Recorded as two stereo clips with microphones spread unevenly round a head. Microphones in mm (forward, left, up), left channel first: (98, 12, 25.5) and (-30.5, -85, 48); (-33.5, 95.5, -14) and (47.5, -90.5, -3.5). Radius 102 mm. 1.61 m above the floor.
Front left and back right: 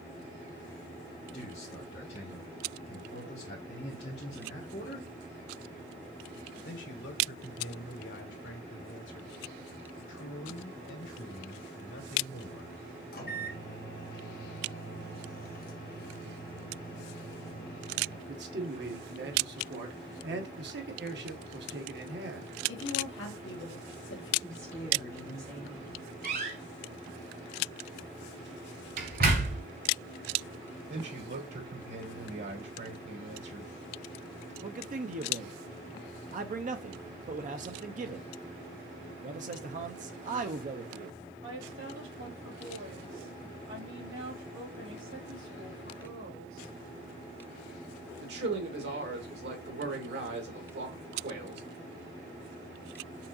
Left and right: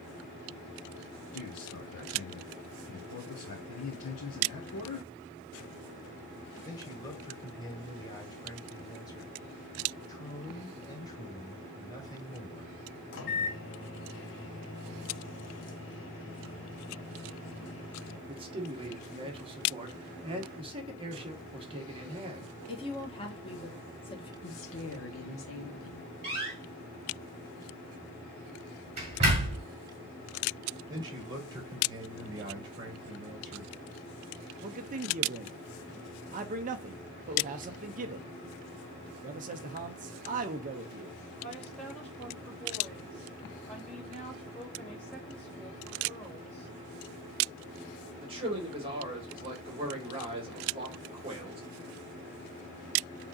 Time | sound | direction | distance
1.0 | a man speaking | 95° left | 1.4 m
6.6 | a man speaking | 40° left | 2 m
13.1 | a microwave | 85° left | 1.0 m
18.3 | a man speaking | 130° right | 1.5 m
22.7 | a woman speaking | 50° left | 1.4 m
24.4 | a woman speaking | 140° left | 2.0 m
26.2 | a door slam | 125° right | 3 m
30.9 | a man speaking | 135° right | 3 m
34.6 | a man speaking | 115° right | 0.6 m
41.4 | a woman speaking | 160° right | 3.5 m
48.2 | a man speaking | 130° right | 2.5 m